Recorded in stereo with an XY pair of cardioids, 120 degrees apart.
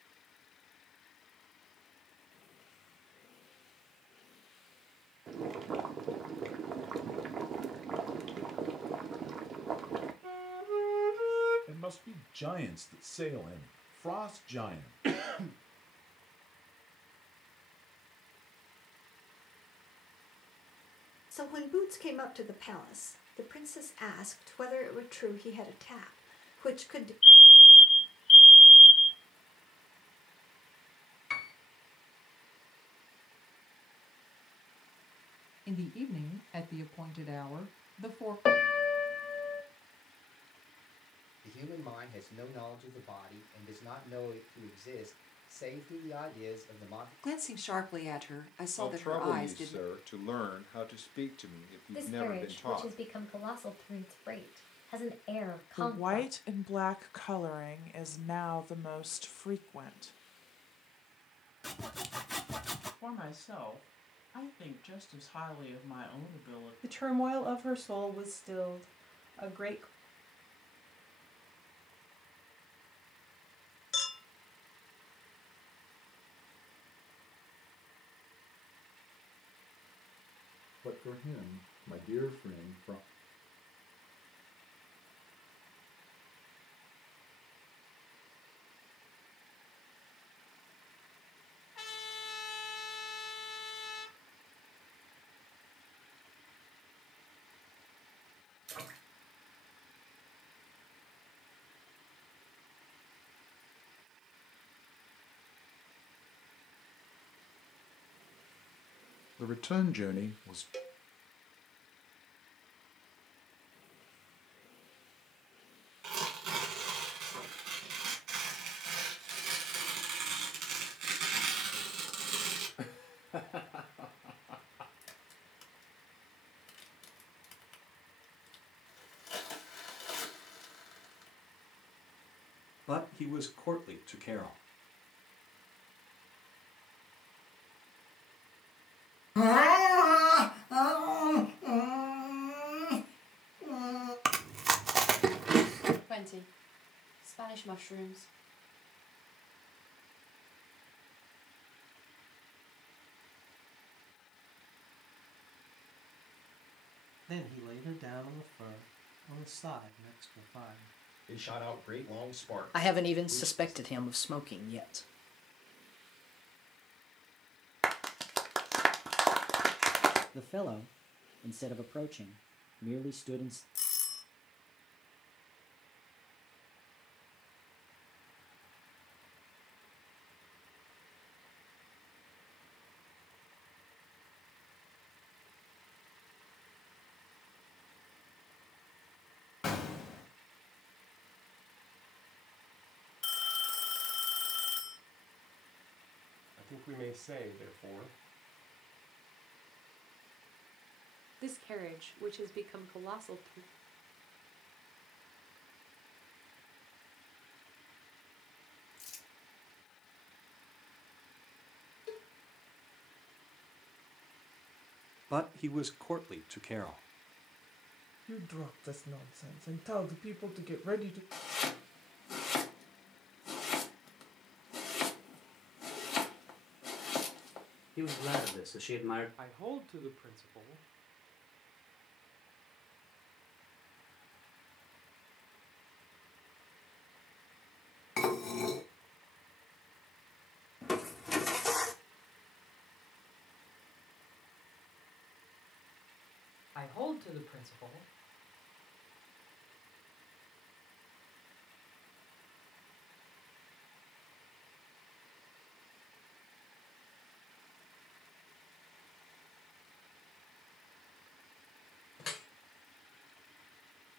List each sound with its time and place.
5.3 s boiling: 45° right, 0.7 m
10.2 s a flute: 65° right, 1.2 m
11.7 s a man speaking: 10° right, 0.8 m
15.0 s a cough: 55° right, 1.0 m
21.3 s a woman speaking: 50° left, 1.3 m
27.2 s a fire alarm: 45° left, 1.4 m
31.3 s a piano: 30° left, 1.0 m
35.7 s a woman speaking: 15° left, 1.0 m
38.5 s a piano: 50° left, 0.7 m
41.4 s a man speaking: 60° left, 1.7 m
47.2 s a woman speaking: 50° left, 1.0 m
48.8 s a man speaking: 70° left, 0.7 m
51.9 s a woman speaking: 55° left, 1.8 m
55.8 s a woman speaking: 60° left, 0.5 m
61.6 s sawing: 5° left, 0.6 m
63.0 s a woman speaking: 45° left, 1.4 m
66.8 s a woman speaking: 15° right, 0.8 m
73.9 s a clink: 55° left, 1.8 m
80.8 s a man speaking: 45° left, 1.2 m
91.8 s a trumpet: 40° left, 1.4 m
98.7 s a splash: 50° right, 1.0 m
109.4 s a man speaking: 50° left, 0.6 m
110.7 s a cowbell: 10° right, 0.6 m
116.0 s tearing paper: 65° right, 1.5 m
122.8 s laughter: 50° left, 0.6 m
125.0 s a crack: 55° left, 1.7 m
132.9 s a man speaking: 70° left, 0.9 m
139.3 s crying: 50° left, 1.9 m
144.2 s chewing: 35° right, 0.6 m
146.1 s a woman speaking: 60° left, 1.8 m
157.3 s a man speaking: 60° right, 1.2 m
161.3 s a man speaking: 65° left, 1.7 m
162.7 s a man speaking: 55° left, 0.7 m
167.8 s a clap: 20° right, 0.6 m
170.3 s a man speaking: straight ahead, 0.5 m
173.8 s a doorbell: 60° left, 0.8 m
189.6 s an explosion: 45° left, 1.4 m
193.2 s a phone ringing: 55° left, 1.4 m
196.6 s a man speaking: 55° right, 1.0 m
201.4 s a woman speaking: 65° right, 0.8 m
209.0 s crumpling: 70° left, 1.3 m
212.1 s a cowbell: 65° left, 1.1 m
215.3 s a man speaking: 5° right, 0.5 m
218.3 s a woman speaking: straight ahead, 0.8 m
221.3 s chopping: 50° left, 1.4 m
228.0 s a man speaking: 50° left, 1.1 m
229.4 s a man speaking: 65° right, 0.8 m
238.2 s dishes clattering: 55° left, 1.9 m
240.8 s crushing: 15° left, 0.7 m
246.8 s a man speaking: 65° left, 1.7 m
262.2 s dripping: 40° left, 1.1 m